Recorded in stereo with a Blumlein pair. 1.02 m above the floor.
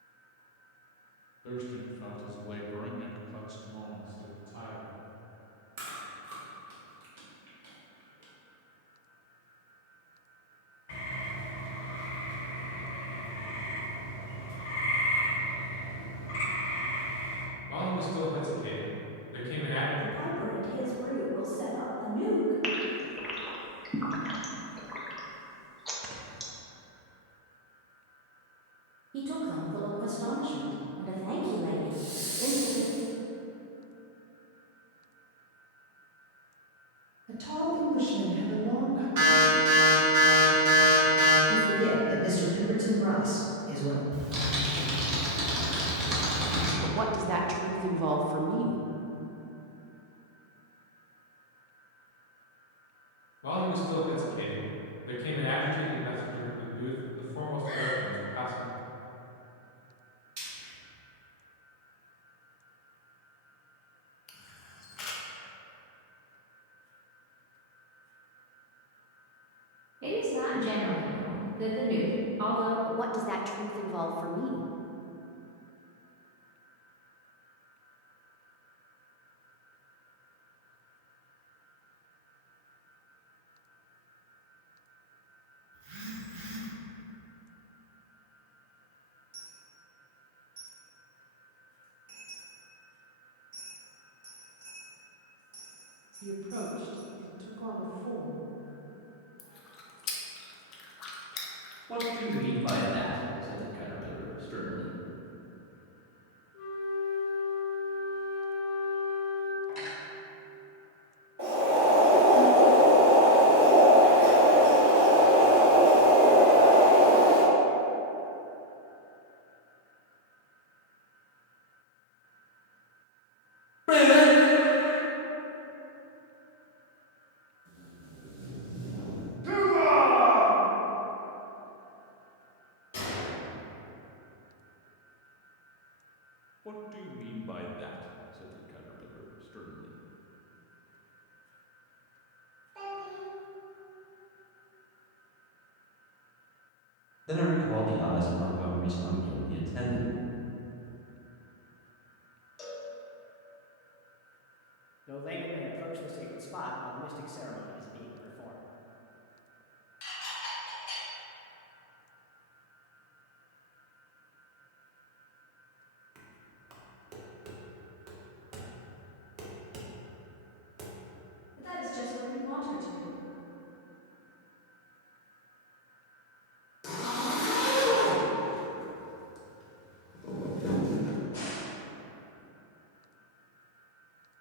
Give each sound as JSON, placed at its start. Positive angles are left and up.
{"t": 1.4, "sound": "a man speaking", "azimuth_deg": 55, "distance_m": 1.0}
{"t": 5.8, "sound": "chewing", "azimuth_deg": -50, "distance_m": 1.0}
{"t": 10.9, "sound": "a bird", "azimuth_deg": 60, "distance_m": 0.8}
{"t": 17.7, "sound": "a man speaking", "azimuth_deg": 60, "distance_m": 1.0}
{"t": 20.0, "sound": "a woman speaking", "azimuth_deg": -35, "distance_m": 1.8}
{"t": 22.6, "sound": "a gasp", "azimuth_deg": -5, "distance_m": 0.6}
{"t": 26.0, "sound": "snoring", "azimuth_deg": -25, "distance_m": 0.5}
{"t": 29.1, "sound": "a woman speaking", "azimuth_deg": -35, "distance_m": 0.7}
{"t": 31.9, "sound": "a hiss", "azimuth_deg": -60, "distance_m": 1.8}
{"t": 37.3, "sound": "a woman speaking", "azimuth_deg": -45, "distance_m": 1.2}
{"t": 39.2, "sound": "an alarm", "azimuth_deg": -55, "distance_m": 0.9}
{"t": 41.5, "sound": "a man speaking", "azimuth_deg": -45, "distance_m": 1.3}
{"t": 44.1, "sound": "typing on a keyboard", "azimuth_deg": -30, "distance_m": 1.0}
{"t": 46.8, "sound": "a woman speaking", "azimuth_deg": -40, "distance_m": 0.5}
{"t": 53.4, "sound": "a man speaking", "azimuth_deg": 65, "distance_m": 0.6}
{"t": 57.6, "sound": "breathing", "azimuth_deg": 45, "distance_m": 0.9}
{"t": 60.4, "sound": "frying", "azimuth_deg": -50, "distance_m": 1.3}
{"t": 64.3, "sound": "a camera shutter", "azimuth_deg": 25, "distance_m": 0.5}
{"t": 70.0, "sound": "a woman speaking", "azimuth_deg": -55, "distance_m": 1.7}
{"t": 72.8, "sound": "a woman speaking", "azimuth_deg": 10, "distance_m": 0.6}
{"t": 85.7, "sound": "a phone buzzing", "azimuth_deg": -55, "distance_m": 0.7}
{"t": 89.3, "sound": "a dropped coin", "azimuth_deg": -55, "distance_m": 1.3}
{"t": 96.2, "sound": "a woman speaking", "azimuth_deg": -45, "distance_m": 0.8}
{"t": 99.4, "sound": "chewing", "azimuth_deg": 35, "distance_m": 0.5}
{"t": 101.9, "sound": "a man speaking", "azimuth_deg": -20, "distance_m": 1.3}
{"t": 106.5, "sound": "a flute", "azimuth_deg": 45, "distance_m": 0.6}
{"t": 109.7, "sound": "cutlery clinking", "azimuth_deg": -25, "distance_m": 1.5}
{"t": 111.4, "sound": "boiling", "azimuth_deg": -65, "distance_m": 1.9}
{"t": 123.9, "sound": "singing", "azimuth_deg": 50, "distance_m": 0.6}
{"t": 127.7, "sound": "tape being pulled", "azimuth_deg": -55, "distance_m": 1.9}
{"t": 129.4, "sound": "a shout", "azimuth_deg": -40, "distance_m": 1.3}
{"t": 132.9, "sound": "a gunshot", "azimuth_deg": 70, "distance_m": 0.9}
{"t": 136.7, "sound": "a man speaking", "azimuth_deg": 10, "distance_m": 0.7}
{"t": 142.8, "sound": "a child speaking", "azimuth_deg": -25, "distance_m": 1.5}
{"t": 147.3, "sound": "a man speaking", "azimuth_deg": 5, "distance_m": 1.2}
{"t": 152.6, "sound": "a cowbell", "azimuth_deg": 20, "distance_m": 0.8}
{"t": 155.1, "sound": "a man speaking", "azimuth_deg": 30, "distance_m": 0.6}
{"t": 160.0, "sound": "dishes clattering", "azimuth_deg": 50, "distance_m": 1.2}
{"t": 166.2, "sound": "knocking", "azimuth_deg": -30, "distance_m": 0.7}
{"t": 171.6, "sound": "a woman speaking", "azimuth_deg": 70, "distance_m": 1.3}
{"t": 176.8, "sound": "a zipper", "azimuth_deg": 25, "distance_m": 1.0}
{"t": 181.3, "sound": "a crack", "azimuth_deg": 70, "distance_m": 1.4}